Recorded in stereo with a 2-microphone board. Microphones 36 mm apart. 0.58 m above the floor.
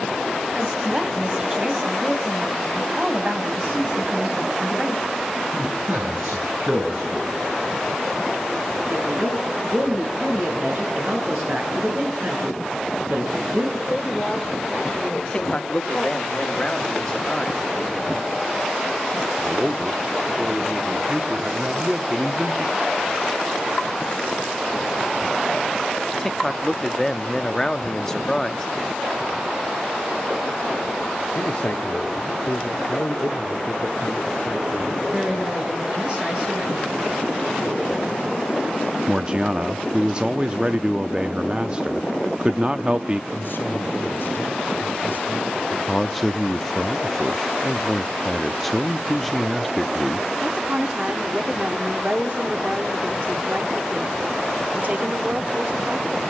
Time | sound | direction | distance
0.6 | a woman speaking | 25° right (ahead or behind) | 4 m
5.5 | a man speaking | 55° right (ahead or behind) | 5 m
8.9 | a woman speaking | 60° right (ahead or behind) | 7 m
13.8 | a woman speaking | 25° left (ahead or behind) | 2.5 m
15.3 | a man speaking | 30° left (ahead or behind) | 1.5 m
19.4 | a man speaking | 30° right (ahead or behind) | 1.5 m
26.2 | a man speaking | 15° left (ahead or behind) | 0.6 m
31.4 | a man speaking | 55° left (ahead or behind) | 1.1 m
35.0 | a woman speaking | 25° right (ahead or behind) | 7.5 m
39.1 | a man speaking | 25° right (ahead or behind) | 0.6 m
43.3 | a man speaking | 70° left (ahead or behind) | 3 m
45.9 | a man speaking | 5° left (ahead or behind) | 0.6 m
50.4 | a woman speaking | 40° right (ahead or behind) | 1.6 m